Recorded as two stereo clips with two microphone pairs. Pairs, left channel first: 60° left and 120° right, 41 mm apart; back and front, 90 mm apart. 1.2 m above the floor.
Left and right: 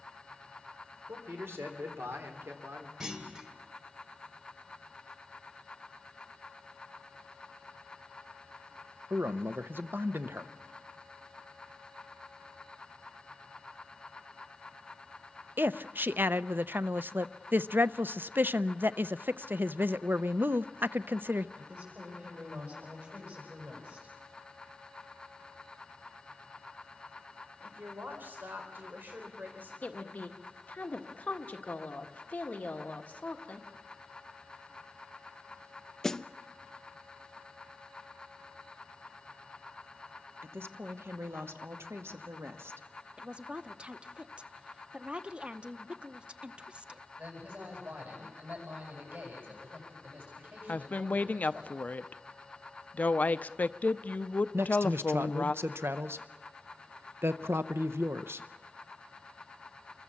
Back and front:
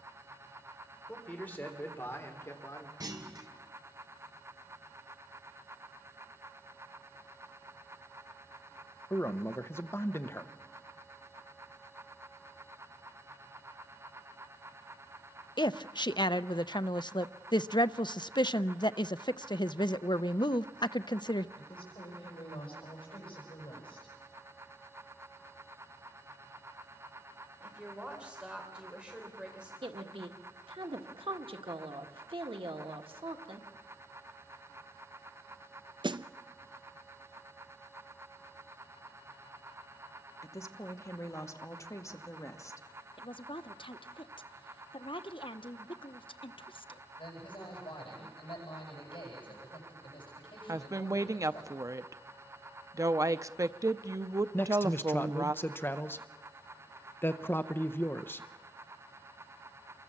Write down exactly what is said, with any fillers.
Well, Peter said goodbye and kept on. Her own mother has abandoned her. If, she added with a tremulous lip, this dreadful suspicion that is affixed to his visit were removed, I could consider... At this point, we lost all trace of the rest. If your watch stopped, you were sure to break a... It would be kind of conjugal or filial or something. At this point, Henry lost all trace of the rest. It was a rather tight fit, but Raggedy Andy wiggled and twisted. Then his eyes widened and met mine with a gaze that reflected the mystification. I've been waiting up for it. Though I expected you would Next telephone, to Miss Trotwood, said Traddles. That property of yours.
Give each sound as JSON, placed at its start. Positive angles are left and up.
{"t": 1.1, "sound": "a man speaking", "azimuth_deg": -105, "distance_m": 3.5}
{"t": 3.0, "sound": "a clunk", "azimuth_deg": -45, "distance_m": 2.5}
{"t": 9.1, "sound": "a man speaking", "azimuth_deg": -125, "distance_m": 1.0}
{"t": 15.6, "sound": "a woman speaking", "azimuth_deg": -150, "distance_m": 0.6}
{"t": 21.6, "sound": "a woman speaking", "azimuth_deg": -160, "distance_m": 6.0}
{"t": 27.6, "sound": "a woman speaking", "azimuth_deg": -80, "distance_m": 4.0}
{"t": 29.8, "sound": "a woman speaking", "azimuth_deg": 10, "distance_m": 1.8}
{"t": 36.0, "sound": "a snare drum", "azimuth_deg": -20, "distance_m": 0.5}
{"t": 40.4, "sound": "a woman speaking", "azimuth_deg": -125, "distance_m": 1.4}
{"t": 43.2, "sound": "a woman speaking", "azimuth_deg": -175, "distance_m": 0.9}
{"t": 47.2, "sound": "a man speaking", "azimuth_deg": -155, "distance_m": 8.5}
{"t": 50.7, "sound": "a woman speaking", "azimuth_deg": 30, "distance_m": 0.6}
{"t": 54.5, "sound": "a man speaking", "azimuth_deg": -115, "distance_m": 0.6}